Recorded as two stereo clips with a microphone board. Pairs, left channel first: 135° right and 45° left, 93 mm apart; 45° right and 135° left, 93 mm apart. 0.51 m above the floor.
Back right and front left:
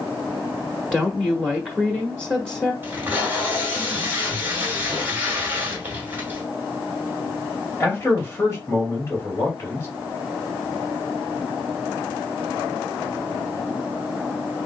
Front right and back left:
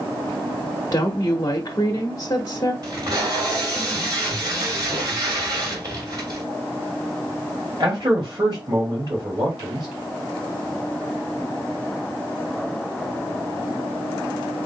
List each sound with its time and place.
0.9 s a woman speaking: 50° right, 0.8 m
2.8 s tape being pulled: 110° left, 1.9 m
7.8 s a man speaking: 165° left, 2.5 m